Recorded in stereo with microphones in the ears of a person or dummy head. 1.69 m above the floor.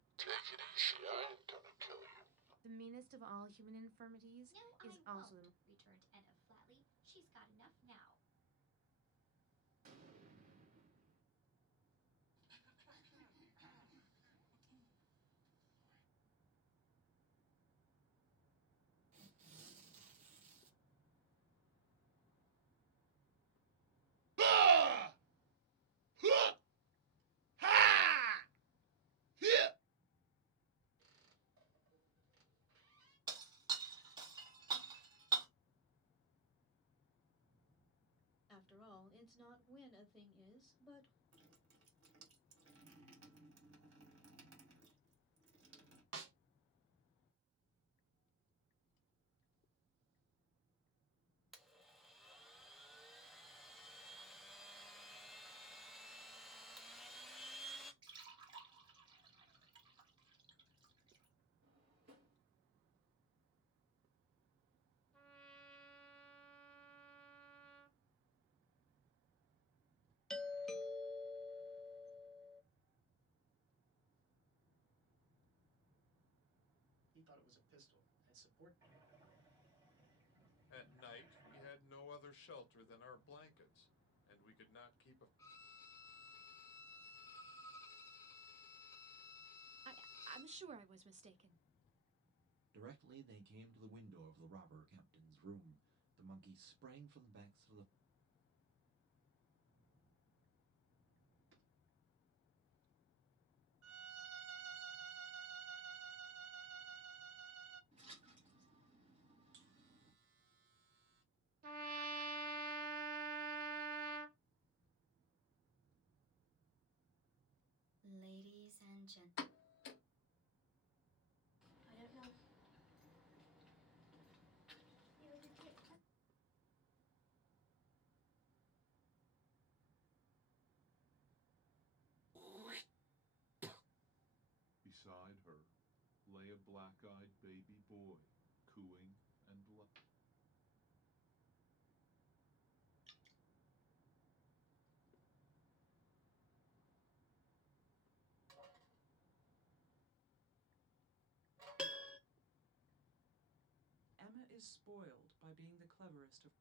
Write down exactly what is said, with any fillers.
Take it easy, I ain't gonna kill you. The meanest of all human infirmities no, is I also... won't, returned Enna flatly. She's got enough now. After all, it's not when a thing is, but... He thought it was a pistol and support. At night, we had no other shelter than our blankets, and we could not keep a... I, I'm sure I was mistaken. Directly they came to the window of the robber captain's room. The monkey sprang from the backs of the... Ladies and gentlemen. I don't know. You're ridiculous. Beside her lay a black-eyed baby boy, cooing and loving. Emma is spoiled by being the cleverest of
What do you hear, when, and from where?
0.2 s laughter: 65° right (ahead or behind), 0.5 m; by 2.5 s 10° right (ahead or behind), 1.2 m
2.6 s a woman speaking: 45° right (ahead or behind), 0.5 m
4.5 s a woman speaking: 75° right (ahead or behind), 2 m
9.8 s an explosion: 45° right (ahead or behind), 0.7 m
12.4 s throat clearing: 25° right (ahead or behind), 2 m
19.1 s tearing paper: 40° right (ahead or behind), 1.0 m
24.4 s a scream: 55° right (ahead or behind), 0.8 m
31.0 s a squeak: 70° right (ahead or behind), 1.8 m
33.3 s breaking glass: 25° right (ahead or behind), 2 m
38.5 s a woman speaking: centre (ahead or behind), 1.3 m
41.3 s dripping: 85° right, 2 m
46.1 s a snare drum: 65° right (ahead or behind), 1.0 m
51.5 s a blender: centre (ahead or behind), 0.8 m
58.0 s a splash: 25° right (ahead or behind), 1.7 m
61.6 s a drawer: 45° right (ahead or behind), 1.6 m
65.1 s a trumpet: 5° left (ahead or behind), 1.2 m
70.3 s a doorbell: centre (ahead or behind), 0.8 m
77.1 s a man speaking: 75° right (ahead or behind), 2 m
78.8 s breathing: 20° right (ahead or behind), 1.5 m
80.7 s a man speaking: 60° left (ahead or behind), 1.0 m
85.4 s a violin: 20° left (ahead or behind), 0.7 m
89.8 s a woman speaking: 30° right (ahead or behind), 0.5 m
92.7 s a man speaking: 55° right (ahead or behind), 0.8 m
101.5 s a drawer: 65° right (ahead or behind), 2.0 m
103.8 s a violin: 75° right (ahead or behind), 0.6 m
107.9 s a splash: 35° right (ahead or behind), 1.4 m
109.5 s a buzzer: 65° right (ahead or behind), 1.3 m
111.6 s a trumpet: 50° right (ahead or behind), 1.4 m
118.0 s a woman speaking: 70° right (ahead or behind), 2 m
119.4 s a pop: 60° left (ahead or behind), 0.8 m
121.6 s a child speaking: centre (ahead or behind), 1.0 m
132.3 s throat clearing: 10° right (ahead or behind), 0.6 m
134.8 s a man speaking: 15° right (ahead or behind), 0.6 m
139.9 s a cupboard door: 45° right (ahead or behind), 1.4 m
143.1 s dripping: 30° right (ahead or behind), 0.6 m
148.5 s dishes clattering: 15° right (ahead or behind), 1.6 m
151.8 s a piano: 5° right (ahead or behind), 0.9 m
154.2 s a woman speaking: 55° right (ahead or behind), 0.8 m